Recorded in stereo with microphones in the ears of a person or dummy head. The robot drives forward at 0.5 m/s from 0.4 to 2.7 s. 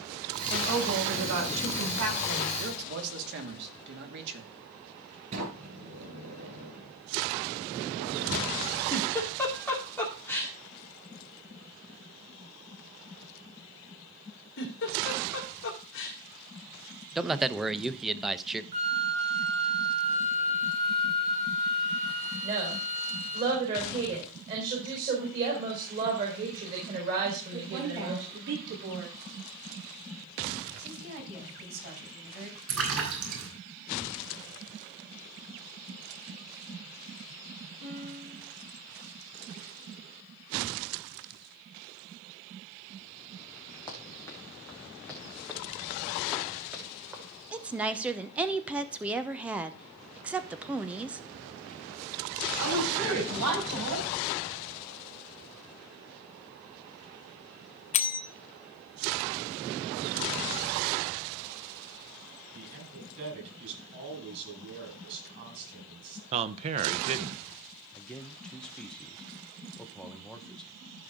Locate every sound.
0.5 s a woman speaking: 75° right (ahead or behind), 4 m; by 2.5 s 90° right, 3.5 m
2.6 s a man speaking: 60° right (ahead or behind), 2.5 m
5.3 s a sliding door: 45° right (ahead or behind), 7 m
8.9 s a giggle: 10° left (ahead or behind), 2.5 m
14.6 s a giggle: 65° left (ahead or behind), 2.5 m
17.1 s a man speaking: centre (ahead or behind), 0.7 m
18.7 s a flute: 30° right (ahead or behind), 2 m
22.4 s a woman speaking: 45° right (ahead or behind), 4 m
27.5 s a woman speaking: 65° right (ahead or behind), 8 m
30.8 s a woman speaking: 75° right (ahead or behind), 7.5 m
32.7 s a splash: 85° right, 6 m
37.8 s a piano: 70° right (ahead or behind), 6.5 m
43.9 s running footsteps: 15° left (ahead or behind), 2.5 m; by 47.2 s 10° right (ahead or behind), 3.5 m
47.5 s a woman speaking: 10° right (ahead or behind), 0.7 m
52.6 s a woman speaking: 80° right, 6 m
57.9 s a bell: 35° left (ahead or behind), 0.5 m
62.5 s a man speaking: 45° right (ahead or behind), 6.5 m
66.3 s a man speaking: 35° right (ahead or behind), 0.8 m
67.9 s a man speaking: 5° left (ahead or behind), 1.2 m